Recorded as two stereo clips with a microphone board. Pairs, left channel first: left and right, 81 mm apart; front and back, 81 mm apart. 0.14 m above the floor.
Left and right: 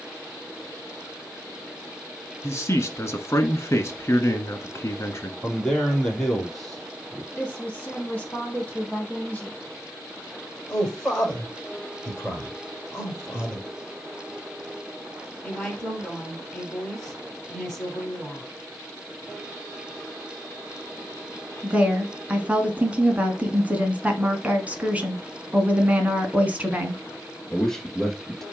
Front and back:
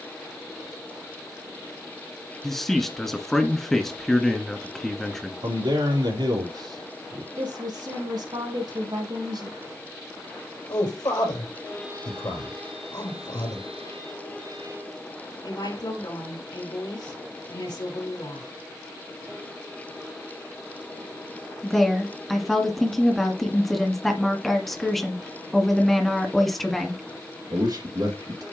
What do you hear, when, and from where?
2.4 s a man speaking: 85° left, 1.3 m
5.4 s a man speaking: 175° left, 3.5 m
7.4 s a woman speaking: 165° left, 4 m
10.7 s a man speaking: 10° left, 4 m
15.4 s a woman speaking: 5° left, 4 m
21.6 s a woman speaking: 85° right, 1.6 m
27.5 s a man speaking: 175° left, 2.5 m